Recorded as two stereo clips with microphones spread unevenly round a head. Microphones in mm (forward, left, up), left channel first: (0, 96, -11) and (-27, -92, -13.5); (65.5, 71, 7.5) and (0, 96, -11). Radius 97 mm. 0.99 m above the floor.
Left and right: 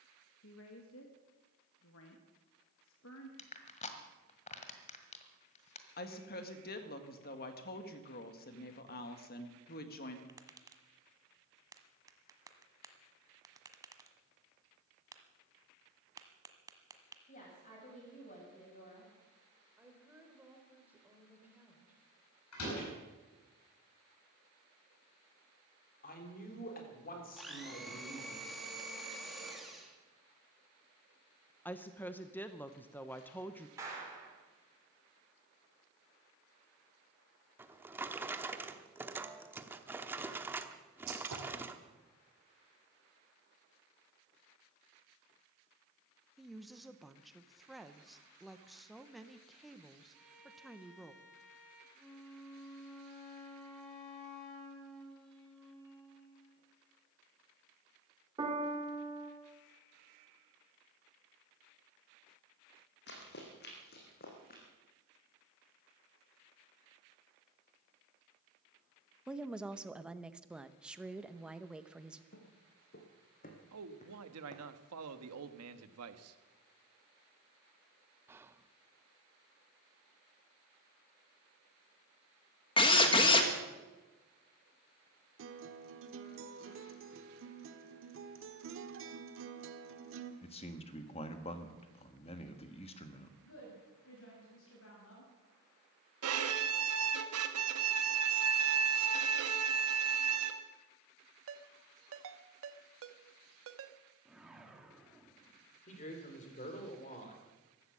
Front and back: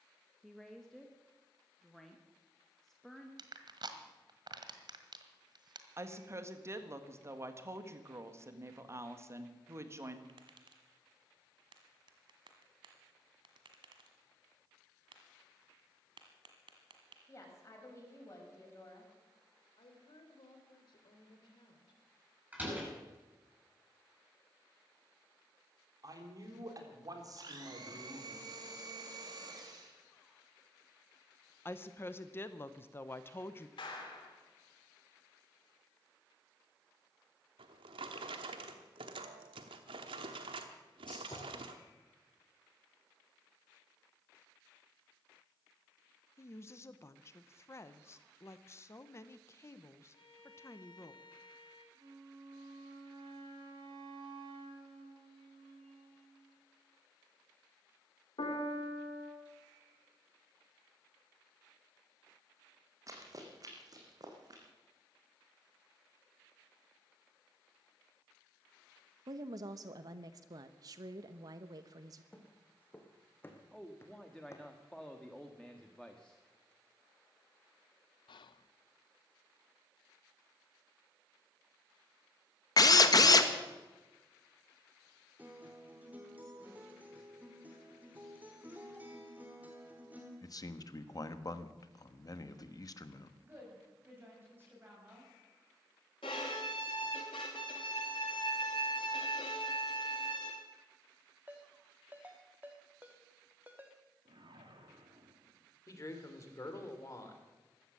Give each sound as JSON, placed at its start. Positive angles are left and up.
{"t": 0.4, "sound": "a woman speaking", "azimuth_deg": 75, "distance_m": 1.5}
{"t": 3.4, "sound": "crushing", "azimuth_deg": 135, "distance_m": 1.7}
{"t": 6.0, "sound": "a woman speaking", "azimuth_deg": 120, "distance_m": 1.8}
{"t": 10.3, "sound": "tapping", "azimuth_deg": -170, "distance_m": 1.4}
{"t": 17.3, "sound": "a woman speaking", "azimuth_deg": 25, "distance_m": 6.5}
{"t": 19.8, "sound": "a woman speaking", "azimuth_deg": -15, "distance_m": 3.0}
{"t": 22.5, "sound": "a door slam", "azimuth_deg": 90, "distance_m": 9.0}
{"t": 26.0, "sound": "a man speaking", "azimuth_deg": 130, "distance_m": 3.5}
{"t": 27.4, "sound": "a blender", "azimuth_deg": 175, "distance_m": 2.5}
{"t": 31.6, "sound": "a woman speaking", "azimuth_deg": 20, "distance_m": 0.7}
{"t": 33.8, "sound": "a clap", "azimuth_deg": -20, "distance_m": 3.0}
{"t": 37.6, "sound": "a drawer", "azimuth_deg": 180, "distance_m": 1.0}
{"t": 41.1, "sound": "a gunshot", "azimuth_deg": -90, "distance_m": 3.0}
{"t": 46.4, "sound": "a woman speaking", "azimuth_deg": -10, "distance_m": 0.7}
{"t": 50.1, "sound": "a violin", "azimuth_deg": -10, "distance_m": 2.5}
{"t": 52.0, "sound": "a flute", "azimuth_deg": 170, "distance_m": 4.0}
{"t": 58.4, "sound": "a piano", "azimuth_deg": -25, "distance_m": 2.5}
{"t": 63.1, "sound": "running footsteps", "azimuth_deg": 115, "distance_m": 3.5}
{"t": 69.3, "sound": "a woman speaking", "azimuth_deg": 175, "distance_m": 0.8}
{"t": 72.3, "sound": "footsteps", "azimuth_deg": 45, "distance_m": 3.5}
{"t": 73.7, "sound": "a man speaking", "azimuth_deg": -110, "distance_m": 1.2}
{"t": 78.3, "sound": "whispering", "azimuth_deg": -20, "distance_m": 0.5}
{"t": 82.8, "sound": "a drill", "azimuth_deg": 15, "distance_m": 1.4}
{"t": 85.4, "sound": "a guitar", "azimuth_deg": -115, "distance_m": 1.1}
{"t": 90.4, "sound": "a man speaking", "azimuth_deg": 20, "distance_m": 1.3}
{"t": 93.4, "sound": "a woman speaking", "azimuth_deg": 100, "distance_m": 6.0}
{"t": 96.2, "sound": "a violin", "azimuth_deg": -80, "distance_m": 1.4}
{"t": 101.5, "sound": "a ringtone", "azimuth_deg": -120, "distance_m": 1.0}
{"t": 104.2, "sound": "a whoosh", "azimuth_deg": 175, "distance_m": 1.8}
{"t": 105.9, "sound": "a man speaking", "azimuth_deg": 25, "distance_m": 3.0}